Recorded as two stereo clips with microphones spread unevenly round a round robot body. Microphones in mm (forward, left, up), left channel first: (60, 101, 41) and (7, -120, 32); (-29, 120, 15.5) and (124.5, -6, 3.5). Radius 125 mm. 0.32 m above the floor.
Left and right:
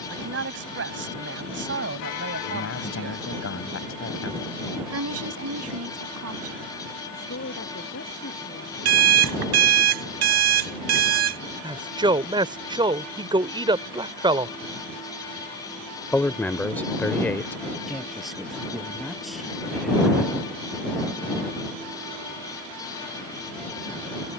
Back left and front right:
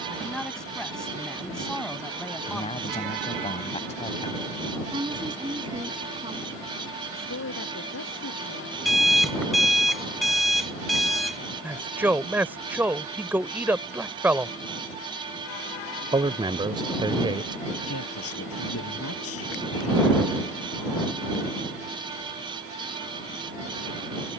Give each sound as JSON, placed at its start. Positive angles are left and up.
{"t": 0.1, "sound": "a man speaking", "azimuth_deg": -130}
{"t": 2.5, "sound": "a man speaking", "azimuth_deg": 85}
{"t": 4.9, "sound": "a woman speaking", "azimuth_deg": -110}
{"t": 7.1, "sound": "a woman speaking", "azimuth_deg": 125}
{"t": 8.8, "sound": "an alarm clock", "azimuth_deg": -130}
{"t": 11.6, "sound": "a man speaking", "azimuth_deg": -100}
{"t": 16.1, "sound": "a man speaking", "azimuth_deg": -5}
{"t": 17.9, "sound": "a man speaking", "azimuth_deg": 165}